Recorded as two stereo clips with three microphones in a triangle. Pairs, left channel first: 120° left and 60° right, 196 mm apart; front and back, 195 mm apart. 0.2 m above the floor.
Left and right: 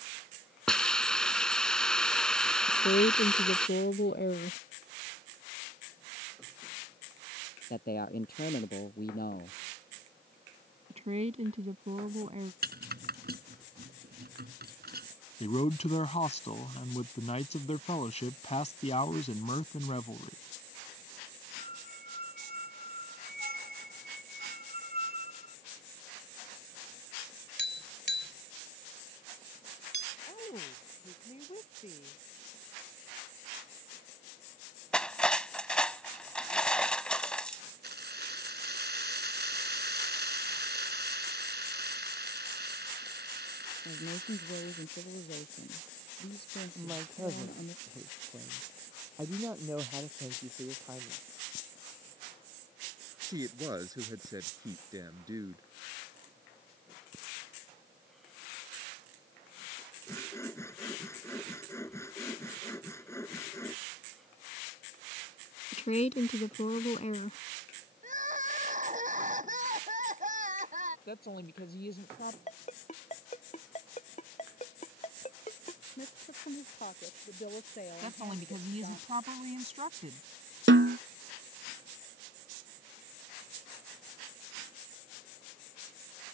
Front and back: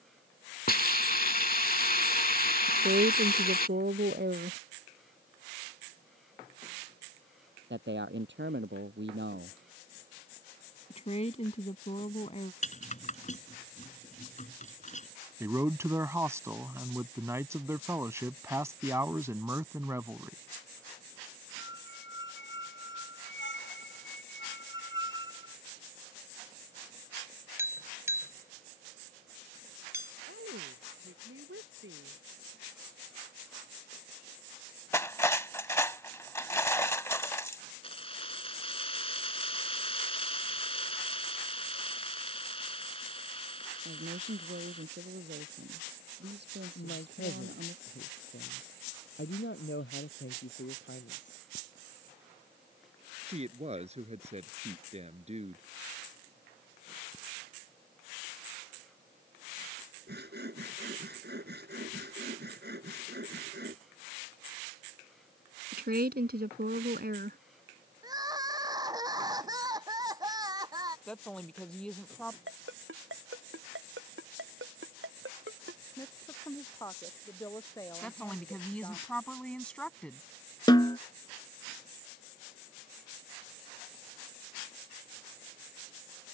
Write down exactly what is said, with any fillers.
Straight into the horrible error. That they are interminable, we know. Straight into the horrible error. They rode to their hostel, and with the knights of their fellowship passed the hours in mirth and revelry. Oh, take me with thee. As nations rose in civilization, these princes my cousin on the coast. I do not know how to thank you for your kindness. She it was who had said, "Cheap damn dude." Betrayed into deplorable error. That's only because he isn't proper. Smith took from his pocket the bill of sale. That's only because he isn't properly instructed.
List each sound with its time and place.
0.7 s a hiss: 35° left
2.7 s a woman speaking: 150° left
7.7 s a man speaking: 160° left
10.9 s a woman speaking: 30° right
12.6 s a rattle: 45° right
15.4 s a man speaking: 115° left
21.6 s a squeak: 20° right
27.6 s tapping: 105° left
30.3 s a woman speaking: straight behind
34.9 s cutlery clinking: 45° left
37.8 s keys jangling: 55° right
43.9 s a woman speaking: 155° left
46.8 s a man speaking: 20° left
53.3 s a woman speaking: 130° right
60.1 s sawing: 165° right
65.7 s a woman speaking: 165° left
68.0 s crying: 110° right
71.1 s a woman speaking: 85° left
72.5 s a ringtone: 175° left
75.9 s a woman speaking: 75° left
78.0 s a woman speaking: 80° right
80.7 s a snare drum: 65° right